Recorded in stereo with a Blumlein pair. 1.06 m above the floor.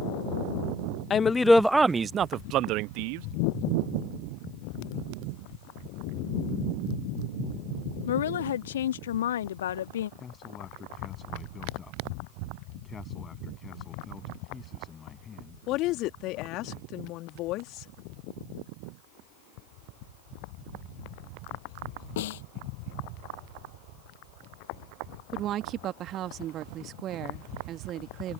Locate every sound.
1.1 s a man speaking: 25° left; by 3.3 s 50° right
8.1 s a woman speaking: 60° left
10.2 s a man speaking: 20° left
15.7 s a woman speaking: 40° left
22.2 s a snare drum: 55° left
25.3 s a woman speaking: 30° right